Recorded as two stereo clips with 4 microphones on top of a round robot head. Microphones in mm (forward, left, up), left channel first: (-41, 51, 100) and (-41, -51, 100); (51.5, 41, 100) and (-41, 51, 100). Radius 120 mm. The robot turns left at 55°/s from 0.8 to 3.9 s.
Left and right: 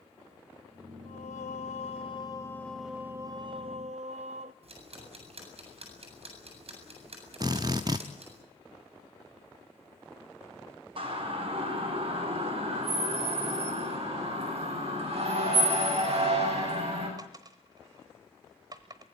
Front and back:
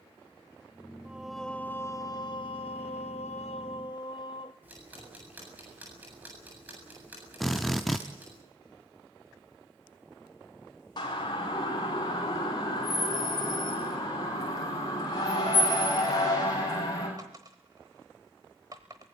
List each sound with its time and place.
1.1 s singing: 95° left, 0.7 m; by 4.5 s 60° right, 0.7 m
4.6 s ticking: 110° right, 8 m
7.4 s a drill: 95° right, 0.6 m
11.0 s a siren: 55° right, 4.5 m; by 17.1 s 65° right, 8.5 m
17.2 s a dropped coin: 125° right, 0.9 m